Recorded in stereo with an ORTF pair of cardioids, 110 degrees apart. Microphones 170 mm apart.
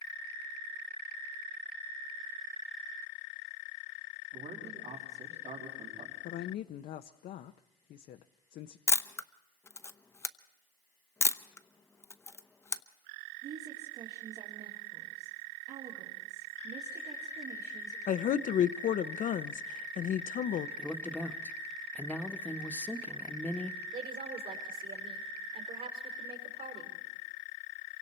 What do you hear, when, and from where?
4.3 s a man speaking: 70° right, 6 m
6.2 s a woman speaking: 60° left, 0.7 m
8.9 s a camera shutter: 15° left, 0.8 m
13.4 s a woman speaking: 65° right, 3 m
18.1 s a woman speaking: 50° left, 0.7 m
20.8 s a man speaking: 10° left, 1.2 m
23.9 s a woman speaking: 60° right, 4.5 m